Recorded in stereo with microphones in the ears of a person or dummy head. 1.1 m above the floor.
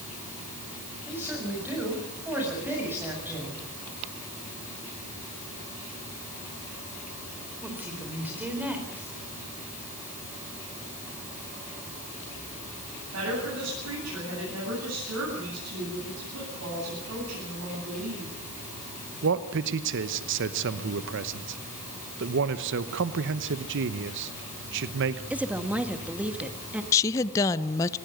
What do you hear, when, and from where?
1.1 s a man speaking: 5° right (ahead or behind), 7.5 m
7.6 s a woman speaking: 5° right (ahead or behind), 4.5 m
13.1 s a woman speaking: 75° right (ahead or behind), 10 m
19.2 s a man speaking: 60° right (ahead or behind), 1.0 m
25.3 s a woman speaking: 10° right (ahead or behind), 2.0 m
26.9 s a woman speaking: 15° left (ahead or behind), 0.8 m